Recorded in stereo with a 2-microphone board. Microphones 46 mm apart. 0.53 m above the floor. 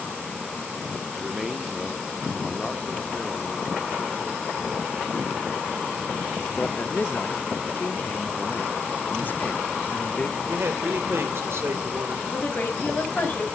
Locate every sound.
1.1 s a man speaking: 20° right (ahead or behind), 1.1 m; by 4.9 s 30° left (ahead or behind), 2.5 m
6.6 s a man speaking: 40° left (ahead or behind), 1.4 m
10.4 s a man speaking: 60° right (ahead or behind), 1.8 m
12.3 s a woman speaking: 35° left (ahead or behind), 4 m